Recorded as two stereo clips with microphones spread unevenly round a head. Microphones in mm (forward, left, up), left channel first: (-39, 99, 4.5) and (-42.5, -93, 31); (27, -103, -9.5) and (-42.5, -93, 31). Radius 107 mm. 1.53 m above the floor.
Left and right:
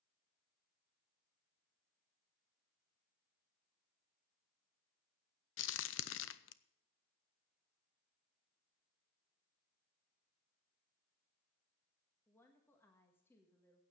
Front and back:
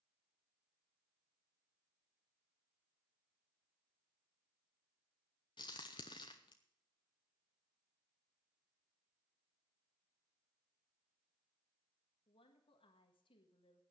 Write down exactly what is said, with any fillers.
Wonderful eyes, too, Blue.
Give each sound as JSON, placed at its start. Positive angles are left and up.
{"t": 5.6, "sound": "a crack", "azimuth_deg": 50, "distance_m": 0.5}
{"t": 12.3, "sound": "a woman speaking", "azimuth_deg": 5, "distance_m": 1.5}